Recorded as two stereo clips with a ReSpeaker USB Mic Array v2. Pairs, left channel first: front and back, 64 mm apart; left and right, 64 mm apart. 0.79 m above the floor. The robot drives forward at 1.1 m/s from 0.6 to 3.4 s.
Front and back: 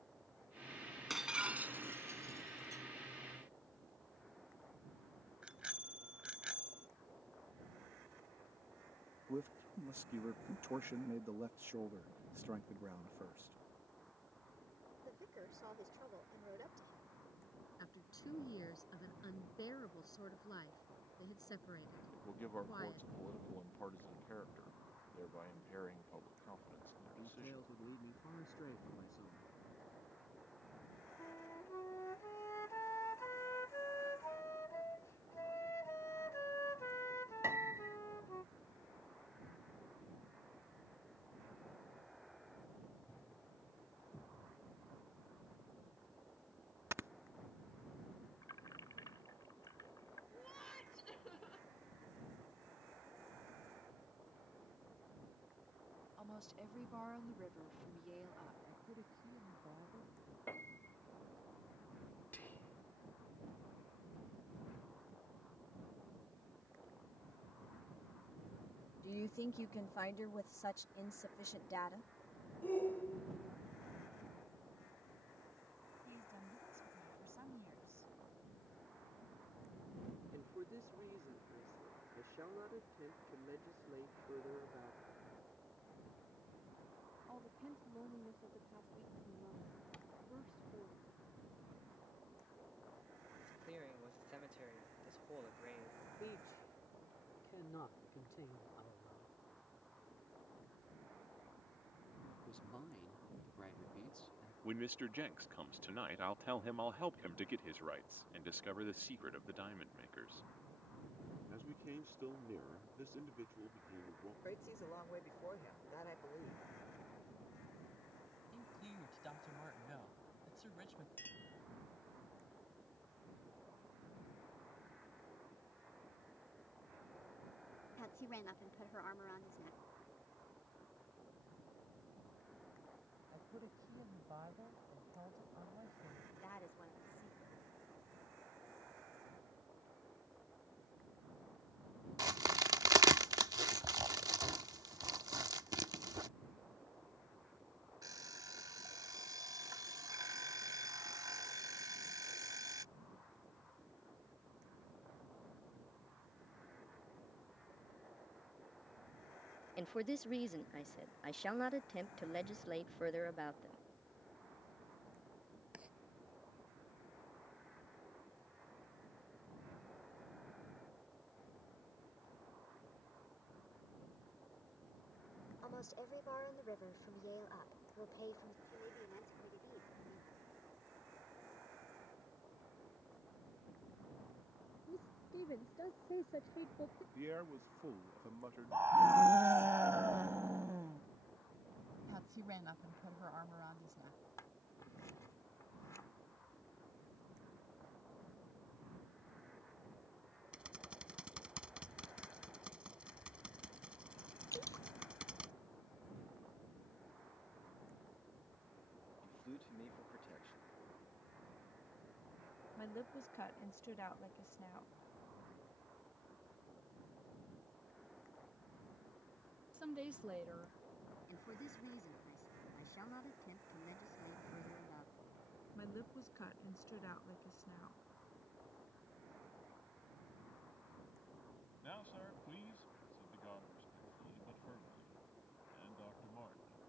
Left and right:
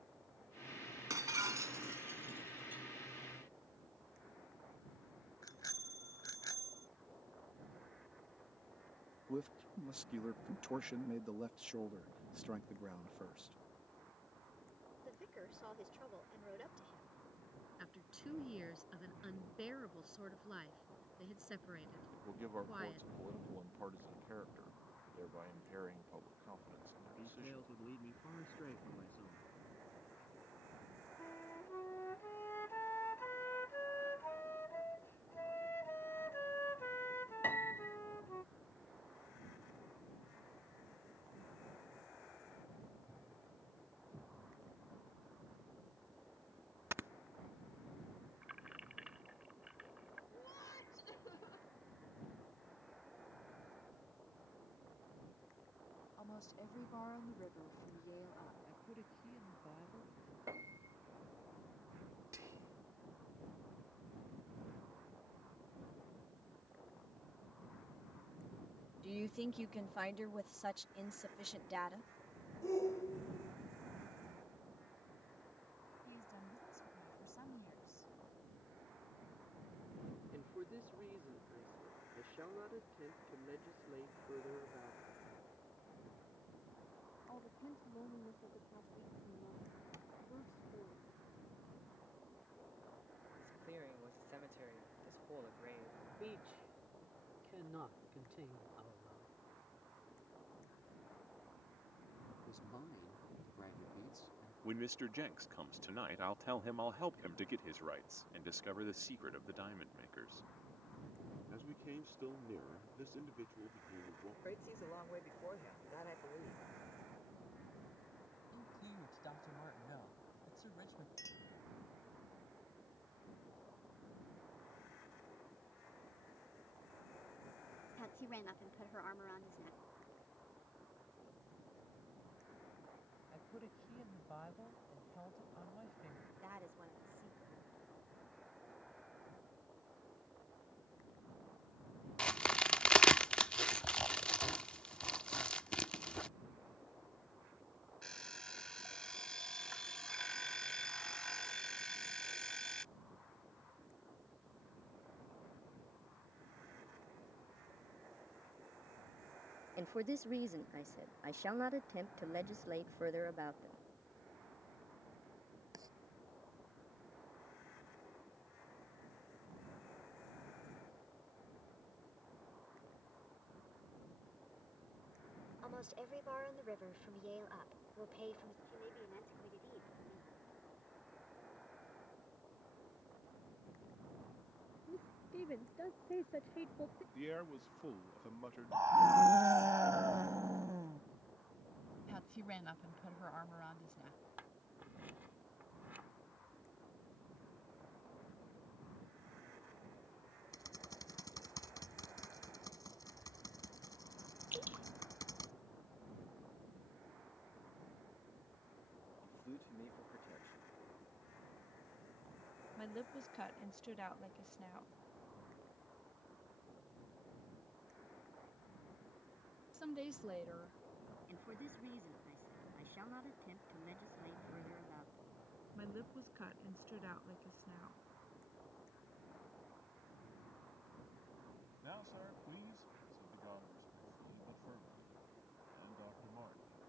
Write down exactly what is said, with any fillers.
Swift, muscular contortion made the left shoulder strike the ground first. The vicar saw his trouble and rode up to him. After two years of an unbearable sort of life, they had separated. Will give our Quiet. courts a political and partisan character, thereby impairing public confidence in their decisions. These tales would lead me far astray from my son. Almost every bar on the river from Yale up. Could it be in the Bible? Do you think you can find her with such insufficient data? He's done business with her for some years. And for this reason, I say, I shall not attempt to legislate further about it. All the pent loneliness of the past weeks in London burst forth. This clearing was a cemetery, this hole a grave. Each cannot contain our love. It was mine, Brad repeats. When Mister Jenks comes tonight, I'll tell him I'll help him to get his rights and discover the secret of the diamond makers. As we came still nearer, this individual began to walk. Cratesey's a long way before him, that I believe. You, Doctor Martin, no. It's Sir Richmond. Patsy ran up and put her arm around his neck. I put a key in the Bible and held it on my finger. That is one of the secrets. And for this reason, I said, I shall not attempt to legislate further about them. Almost every bar on the river from Yale up will pay from... She may be an antiquated Eve for me. Miss Stevens does say such hateful things. The air was full of a muttered... Patsy ran up and put her arm around his neck. He flew to me for protection. My lip was cut and stood out like a snout. Some days later, and for this reason, I said, I shall not attempt to legislate further about them. My lip was cut and stood out like a snout. Now, sir, please, said the guard respectfully but firmly, and Doctor Martin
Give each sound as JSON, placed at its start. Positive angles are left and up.
{"t": 1.1, "sound": "breaking glass", "azimuth_deg": -90}
{"t": 5.4, "sound": "a bicycle bell", "azimuth_deg": 105}
{"t": 9.3, "sound": "a man speaking", "azimuth_deg": -160}
{"t": 15.1, "sound": "a woman speaking", "azimuth_deg": -165}
{"t": 17.8, "sound": "a woman speaking", "azimuth_deg": -10}
{"t": 22.1, "sound": "a man speaking", "azimuth_deg": -45}
{"t": 27.1, "sound": "a man speaking", "azimuth_deg": 25}
{"t": 31.2, "sound": "a flute", "azimuth_deg": 40}
{"t": 37.4, "sound": "a piano", "azimuth_deg": 140}
{"t": 43.1, "sound": "a thud", "azimuth_deg": -60}
{"t": 46.9, "sound": "snoring", "azimuth_deg": -135}
{"t": 48.4, "sound": "keys jangling", "azimuth_deg": -15}
{"t": 50.3, "sound": "laughter", "azimuth_deg": 75}
{"t": 56.2, "sound": "a woman speaking", "azimuth_deg": 100}
{"t": 58.7, "sound": "a woman speaking", "azimuth_deg": 175}
{"t": 60.5, "sound": "a piano", "azimuth_deg": -55}
{"t": 62.3, "sound": "whispering", "azimuth_deg": -60}
{"t": 69.0, "sound": "a woman speaking", "azimuth_deg": -5}
{"t": 72.6, "sound": "a shout", "azimuth_deg": 60}
{"t": 76.0, "sound": "a woman speaking", "azimuth_deg": 130}
{"t": 80.3, "sound": "a woman speaking", "azimuth_deg": -150}
{"t": 87.3, "sound": "a woman speaking", "azimuth_deg": 105}
{"t": 89.9, "sound": "tapping", "azimuth_deg": -65}
{"t": 93.4, "sound": "a man speaking", "azimuth_deg": -115}
{"t": 96.2, "sound": "a man speaking", "azimuth_deg": -25}
{"t": 102.5, "sound": "a man speaking", "azimuth_deg": 75}
{"t": 104.6, "sound": "a man speaking", "azimuth_deg": -125}
{"t": 111.5, "sound": "a man speaking", "azimuth_deg": -135}
{"t": 114.4, "sound": "a woman speaking", "azimuth_deg": 40}
{"t": 118.5, "sound": "a man speaking", "azimuth_deg": 90}
{"t": 121.2, "sound": "a clink", "azimuth_deg": 60}
{"t": 128.0, "sound": "a woman speaking", "azimuth_deg": 45}
{"t": 133.3, "sound": "a woman speaking", "azimuth_deg": 165}
{"t": 136.3, "sound": "a woman speaking", "azimuth_deg": -45}
{"t": 142.2, "sound": "a crack", "azimuth_deg": 165}
{"t": 148.0, "sound": "an alarm clock", "azimuth_deg": 170}
{"t": 159.8, "sound": "a woman speaking", "azimuth_deg": -85}
{"t": 165.7, "sound": "writing", "azimuth_deg": -110}
{"t": 175.6, "sound": "a woman speaking", "azimuth_deg": -20}
{"t": 178.7, "sound": "a woman speaking", "azimuth_deg": 35}
{"t": 184.9, "sound": "a woman speaking", "azimuth_deg": 25}
{"t": 187.1, "sound": "a man speaking", "azimuth_deg": 180}
{"t": 188.7, "sound": "a scream", "azimuth_deg": -130}
{"t": 192.1, "sound": "a woman speaking", "azimuth_deg": 165}
{"t": 194.4, "sound": "scissors", "azimuth_deg": -30}
{"t": 200.5, "sound": "typing on a keyboard", "azimuth_deg": 105}
{"t": 204.5, "sound": "dripping", "azimuth_deg": -30}
{"t": 209.2, "sound": "a man speaking", "azimuth_deg": 65}
{"t": 212.8, "sound": "a woman speaking", "azimuth_deg": 15}
{"t": 219.7, "sound": "a woman speaking", "azimuth_deg": -150}
{"t": 221.3, "sound": "a woman speaking", "azimuth_deg": -35}
{"t": 225.8, "sound": "a woman speaking", "azimuth_deg": -40}
{"t": 231.8, "sound": "a man speaking", "azimuth_deg": -65}